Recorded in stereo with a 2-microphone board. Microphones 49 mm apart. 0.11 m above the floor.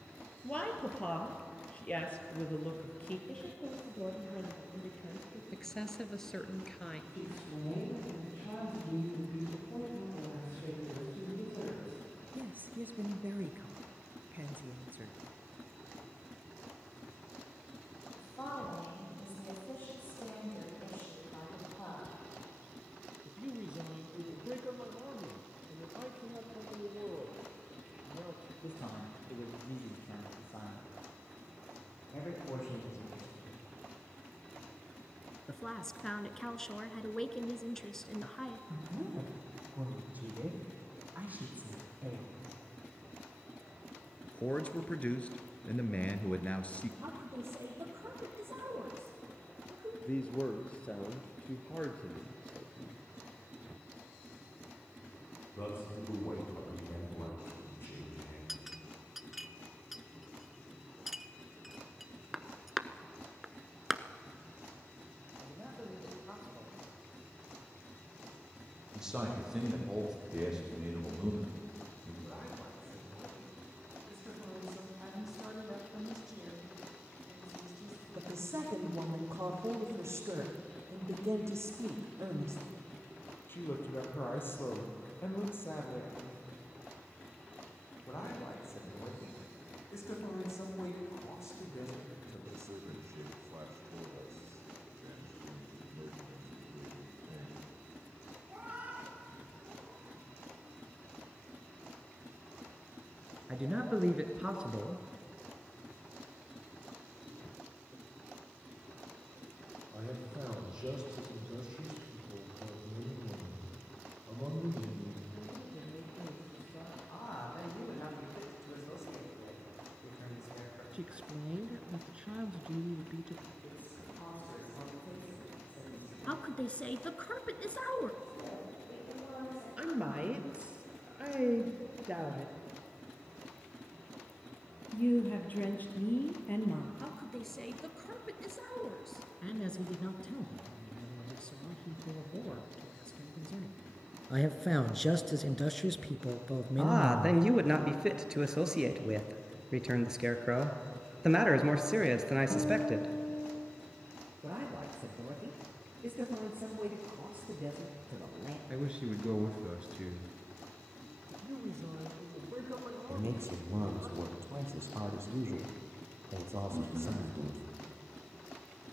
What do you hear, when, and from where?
0.4 s a woman speaking: 30° left (ahead or behind), 2.5 m
3.3 s a woman speaking: 20° left (ahead or behind), 3 m
5.5 s a woman speaking: 10° left (ahead or behind), 1.5 m
7.1 s a woman speaking: 50° left (ahead or behind), 8.5 m
12.3 s a woman speaking: 45° right (ahead or behind), 1.4 m
18.1 s a woman speaking: 45° left (ahead or behind), 9.5 m
23.2 s a man speaking: 25° right (ahead or behind), 3 m
28.6 s a man speaking: 50° left (ahead or behind), 2.5 m
32.1 s a man speaking: 75° left (ahead or behind), 5 m
35.5 s a woman speaking: 10° left (ahead or behind), 1.2 m
38.7 s a woman speaking: 35° right (ahead or behind), 5 m
44.2 s a man speaking: 30° left (ahead or behind), 1.5 m
47.0 s a woman speaking: 65° right (ahead or behind), 3.5 m
50.1 s a man speaking: 25° left (ahead or behind), 1.8 m
55.6 s a man speaking: 50° left (ahead or behind), 8.5 m
58.5 s a clink: 5° right (ahead or behind), 0.9 m
65.4 s a man speaking: 5° left (ahead or behind), 5 m
68.9 s a man speaking: 15° right (ahead or behind), 5.5 m
72.2 s a man speaking: 5° left (ahead or behind), 10 m
75.0 s a woman speaking: 10° right (ahead or behind), 6 m
78.2 s a woman speaking: 65° right (ahead or behind), 5 m
83.5 s a man speaking: 50° left (ahead or behind), 3.5 m
88.1 s a man speaking: 70° left (ahead or behind), 6.5 m
92.5 s a man speaking: 75° right (ahead or behind), 5 m
98.5 s a cat meowing: 25° right (ahead or behind), 5.5 m
103.5 s a man speaking: 20° right (ahead or behind), 1.6 m
109.9 s a man speaking: 15° right (ahead or behind), 6.5 m
115.3 s a woman speaking: 35° left (ahead or behind), 5.5 m
117.1 s a man speaking: 75° left (ahead or behind), 6.5 m
120.9 s a woman speaking: 25° right (ahead or behind), 1.1 m
123.6 s a woman speaking: 35° left (ahead or behind), 5.5 m
126.3 s a woman speaking: 25° left (ahead or behind), 1.2 m
128.2 s a woman speaking: 80° left, 10 m
129.8 s a woman speaking: 25° right (ahead or behind), 2.5 m
134.9 s a woman speaking: 35° left (ahead or behind), 2 m
137.0 s a woman speaking: 5° left (ahead or behind), 2.0 m
139.4 s a man speaking: 20° left (ahead or behind), 1.6 m
144.3 s a man speaking: 5° left (ahead or behind), 1.2 m
146.8 s a man speaking: 15° right (ahead or behind), 1.8 m
152.5 s a guitar: 80° left, 5 m
154.4 s a man speaking: 30° right (ahead or behind), 2.5 m
158.7 s a man speaking: 20° right (ahead or behind), 1.9 m
161.3 s a man speaking: 70° right (ahead or behind), 5.5 m
163.1 s a man speaking: 65° right (ahead or behind), 3 m
166.7 s a man speaking: 55° right (ahead or behind), 3.5 m